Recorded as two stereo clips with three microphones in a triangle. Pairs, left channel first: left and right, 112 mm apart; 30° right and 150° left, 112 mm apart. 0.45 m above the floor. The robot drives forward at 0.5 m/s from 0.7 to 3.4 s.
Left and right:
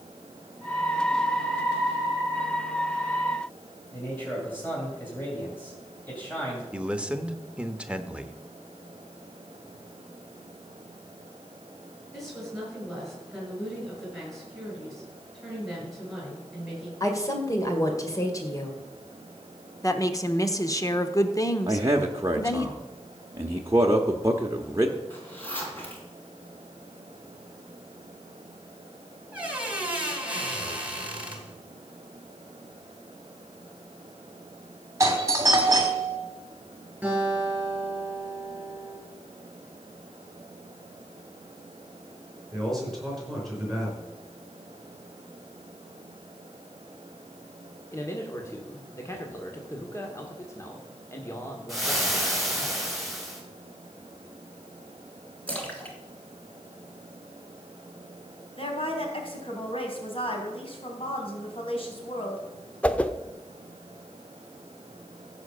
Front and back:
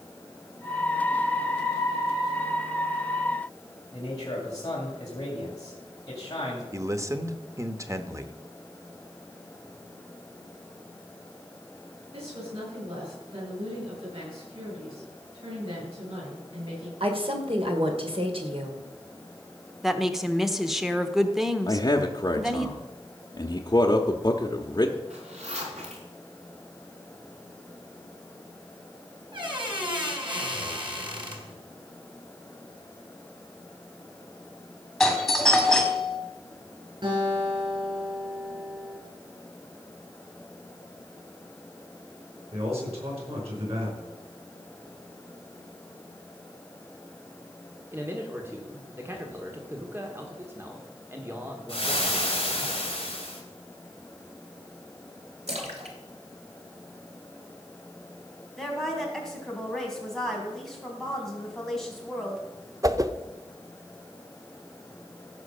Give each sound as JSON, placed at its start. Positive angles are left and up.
{"t": 3.9, "sound": "a man speaking", "azimuth_deg": 20, "distance_m": 2.5}
{"t": 6.7, "sound": "a man speaking", "azimuth_deg": -165, "distance_m": 1.0}
{"t": 12.1, "sound": "a woman speaking", "azimuth_deg": 180, "distance_m": 7.0}
{"t": 17.0, "sound": "a woman speaking", "azimuth_deg": 145, "distance_m": 2.0}
{"t": 19.8, "sound": "a woman speaking", "azimuth_deg": 65, "distance_m": 0.9}
{"t": 21.7, "sound": "a man speaking", "azimuth_deg": -45, "distance_m": 0.9}
{"t": 25.1, "sound": "a zipper", "azimuth_deg": 165, "distance_m": 4.0}
{"t": 29.3, "sound": "a squeak", "azimuth_deg": -165, "distance_m": 2.0}
{"t": 35.0, "sound": "a doorbell", "azimuth_deg": -115, "distance_m": 1.8}
{"t": 37.0, "sound": "a guitar", "azimuth_deg": -170, "distance_m": 6.0}
{"t": 42.5, "sound": "a man speaking", "azimuth_deg": 180, "distance_m": 5.5}
{"t": 47.9, "sound": "a man speaking", "azimuth_deg": 110, "distance_m": 1.5}
{"t": 51.7, "sound": "frying", "azimuth_deg": 0, "distance_m": 3.0}
{"t": 55.5, "sound": "a splash", "azimuth_deg": 170, "distance_m": 2.5}
{"t": 58.6, "sound": "a woman speaking", "azimuth_deg": 55, "distance_m": 3.0}
{"t": 62.8, "sound": "a whoosh", "azimuth_deg": 160, "distance_m": 0.7}